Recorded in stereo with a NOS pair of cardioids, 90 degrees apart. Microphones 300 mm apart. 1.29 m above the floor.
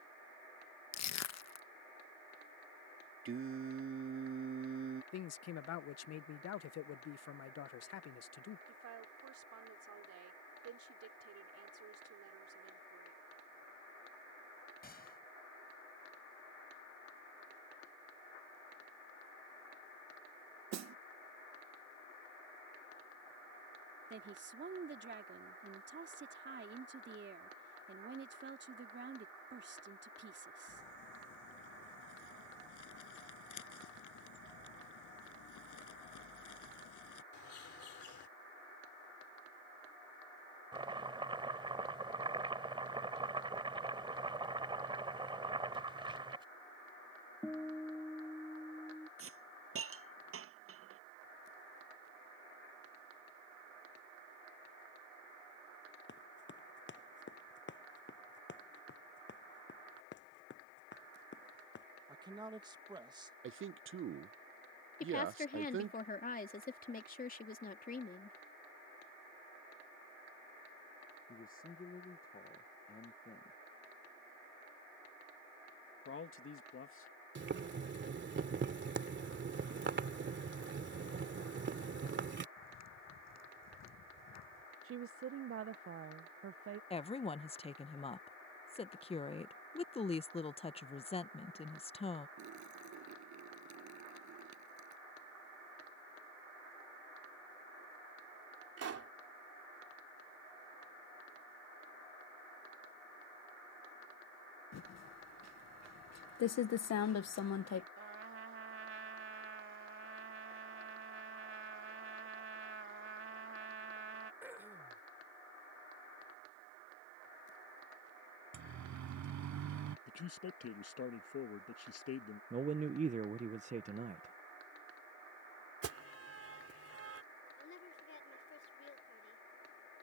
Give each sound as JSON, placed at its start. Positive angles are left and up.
{"t": 0.9, "sound": "crushing", "azimuth_deg": 55}
{"t": 3.2, "sound": "singing", "azimuth_deg": -40}
{"t": 5.1, "sound": "a man speaking", "azimuth_deg": 60}
{"t": 8.7, "sound": "a woman speaking", "azimuth_deg": -70}
{"t": 14.8, "sound": "a gunshot", "azimuth_deg": 30}
{"t": 20.7, "sound": "a snare drum", "azimuth_deg": -60}
{"t": 24.1, "sound": "a woman speaking", "azimuth_deg": -35}
{"t": 30.7, "sound": "crumpling", "azimuth_deg": 70}
{"t": 37.3, "sound": "a bird", "azimuth_deg": 65}
{"t": 40.7, "sound": "chopping", "azimuth_deg": -15}
{"t": 47.4, "sound": "a guitar", "azimuth_deg": 5}
{"t": 49.2, "sound": "a hiss", "azimuth_deg": -45}
{"t": 56.1, "sound": "running footsteps", "azimuth_deg": 35}
{"t": 62.1, "sound": "a man speaking", "azimuth_deg": -15}
{"t": 63.4, "sound": "a man speaking", "azimuth_deg": -40}
{"t": 65.0, "sound": "a woman speaking", "azimuth_deg": 25}
{"t": 71.3, "sound": "a man speaking", "azimuth_deg": 30}
{"t": 76.0, "sound": "a man speaking", "azimuth_deg": 45}
{"t": 77.3, "sound": "boiling", "azimuth_deg": -35}
{"t": 82.6, "sound": "footsteps", "azimuth_deg": 60}
{"t": 84.8, "sound": "a woman speaking", "azimuth_deg": -45}
{"t": 86.9, "sound": "a woman speaking", "azimuth_deg": 20}
{"t": 92.4, "sound": "a splash", "azimuth_deg": -65}
{"t": 98.8, "sound": "a pop", "azimuth_deg": -50}
{"t": 104.7, "sound": "typing on a keyboard", "azimuth_deg": 60}
{"t": 108.0, "sound": "a trumpet", "azimuth_deg": -40}
{"t": 114.4, "sound": "throat clearing", "azimuth_deg": -5}
{"t": 118.5, "sound": "a siren", "azimuth_deg": -65}
{"t": 120.1, "sound": "a man speaking", "azimuth_deg": 50}
{"t": 122.5, "sound": "a man speaking", "azimuth_deg": -25}
{"t": 125.8, "sound": "an alarm", "azimuth_deg": -45}
{"t": 127.6, "sound": "a woman speaking", "azimuth_deg": 40}